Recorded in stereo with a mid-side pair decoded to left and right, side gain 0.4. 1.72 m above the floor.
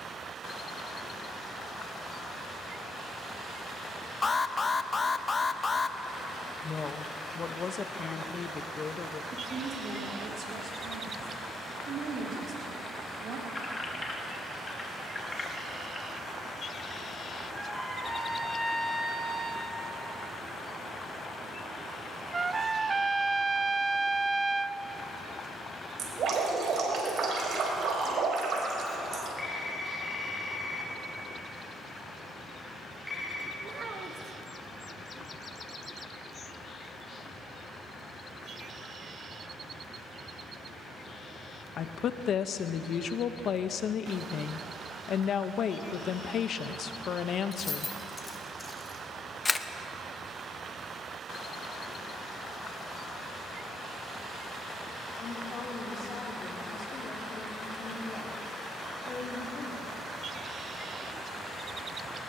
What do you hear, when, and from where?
4.2 s an alarm: 35° left, 0.7 m
6.6 s a woman speaking: 45° left, 0.9 m
9.3 s a woman speaking: 65° right, 3.5 m
13.5 s keys jangling: 30° left, 2.5 m
17.5 s a trumpet: 10° right, 6 m
22.3 s a trumpet: 30° right, 0.6 m
26.0 s dripping: 65° right, 4.5 m
29.4 s a phone ringing: 5° left, 3 m
33.6 s a child speaking: 55° right, 1.7 m
41.8 s a woman speaking: 65° left, 0.8 m
47.5 s keys jangling: 30° left, 2.5 m
49.5 s a camera shutter: 25° left, 0.7 m
55.2 s a woman speaking: 55° left, 3 m